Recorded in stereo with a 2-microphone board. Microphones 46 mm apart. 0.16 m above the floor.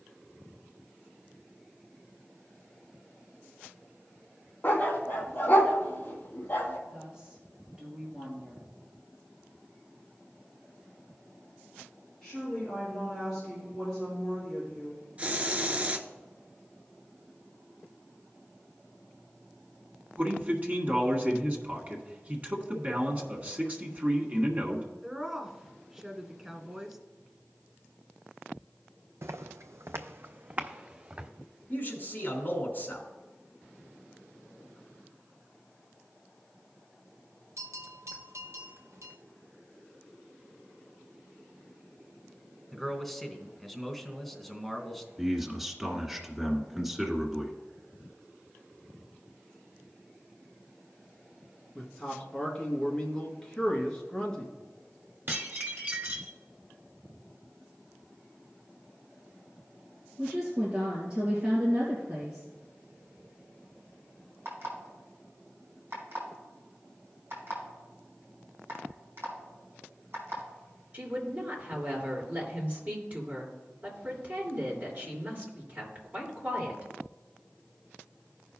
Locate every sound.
4.6 s a dog barking: 40° left (ahead or behind), 1.5 m
6.9 s a woman speaking: 15° right (ahead or behind), 3 m
12.2 s a woman speaking: 5° left (ahead or behind), 3 m
15.2 s a hiss: 30° right (ahead or behind), 0.8 m
20.2 s a man speaking: 30° right (ahead or behind), 1.5 m
25.0 s a woman speaking: 10° right (ahead or behind), 1.5 m
29.2 s footsteps: 65° right (ahead or behind), 0.6 m; by 31.3 s 20° right (ahead or behind), 1.2 m
31.7 s a man speaking: 40° left (ahead or behind), 2 m
37.6 s a bell: 80° right, 0.9 m
42.7 s a man speaking: 5° left (ahead or behind), 1.1 m
45.2 s a man speaking: 5° right (ahead or behind), 1.7 m
51.8 s a man speaking: 15° left (ahead or behind), 2 m
55.3 s dishes clattering: 45° right (ahead or behind), 1.3 m
60.2 s a woman speaking: 20° right (ahead or behind), 2.5 m
64.5 s an alarm clock: 50° right (ahead or behind), 3.5 m
70.9 s a woman speaking: 30° right (ahead or behind), 3 m